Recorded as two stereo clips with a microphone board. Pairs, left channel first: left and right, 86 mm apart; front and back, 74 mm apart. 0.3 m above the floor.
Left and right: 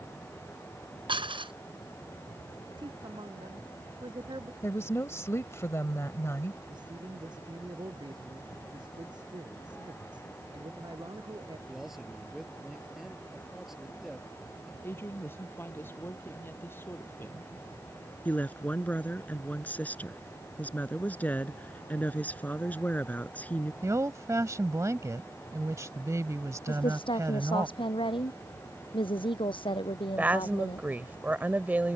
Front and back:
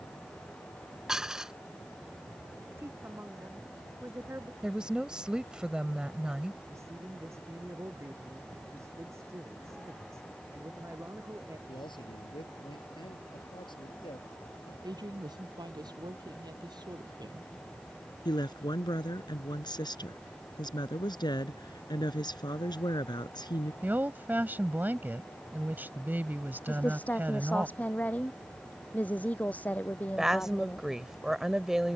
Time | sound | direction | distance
1.1 | dishes clattering | 100° right | ?
2.8 | a woman speaking | 120° right | ?
4.6 | a woman speaking | 110° left | ?
6.7 | a man speaking | 125° right | ?
11.7 | a man speaking | 5° right | ?
14.8 | a woman speaking | 155° left | ?
18.2 | a woman speaking | 20° left | ?
23.8 | a woman speaking | 125° right | ?
26.7 | a woman speaking | 70° left | ?
30.2 | a woman speaking | 110° right | ?